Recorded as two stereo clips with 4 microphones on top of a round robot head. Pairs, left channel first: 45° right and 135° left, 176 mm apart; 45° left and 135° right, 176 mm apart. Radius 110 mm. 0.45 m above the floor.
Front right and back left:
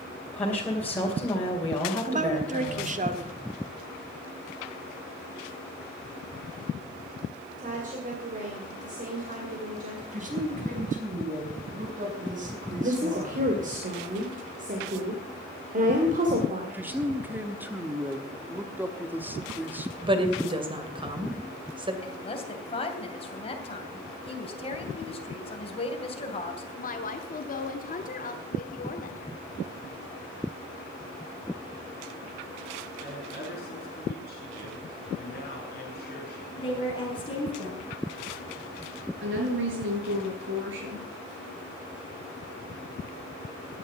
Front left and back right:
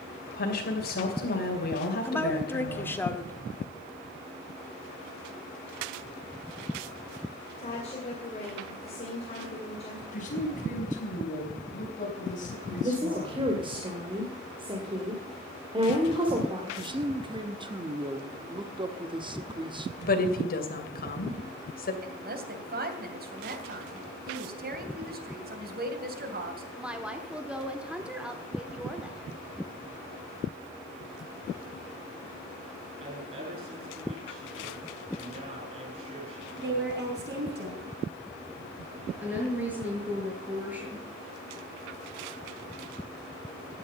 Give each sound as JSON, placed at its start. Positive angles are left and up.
{"t": 0.3, "sound": "a woman speaking", "azimuth_deg": 35, "distance_m": 3.0}
{"t": 2.0, "sound": "a woman speaking", "azimuth_deg": 120, "distance_m": 1.7}
{"t": 7.6, "sound": "a woman speaking", "azimuth_deg": 95, "distance_m": 3.0}
{"t": 10.1, "sound": "a man speaking", "azimuth_deg": 90, "distance_m": 5.0}
{"t": 12.8, "sound": "a woman speaking", "azimuth_deg": 170, "distance_m": 2.5}
{"t": 16.7, "sound": "a man speaking", "azimuth_deg": -155, "distance_m": 1.2}
{"t": 20.0, "sound": "a woman speaking", "azimuth_deg": 75, "distance_m": 2.5}
{"t": 22.0, "sound": "a woman speaking", "azimuth_deg": -105, "distance_m": 2.5}
{"t": 26.8, "sound": "a woman speaking", "azimuth_deg": -55, "distance_m": 1.4}
{"t": 33.0, "sound": "a woman speaking", "azimuth_deg": -80, "distance_m": 6.5}
{"t": 36.5, "sound": "a woman speaking", "azimuth_deg": -110, "distance_m": 6.5}
{"t": 39.2, "sound": "a woman speaking", "azimuth_deg": 145, "distance_m": 7.5}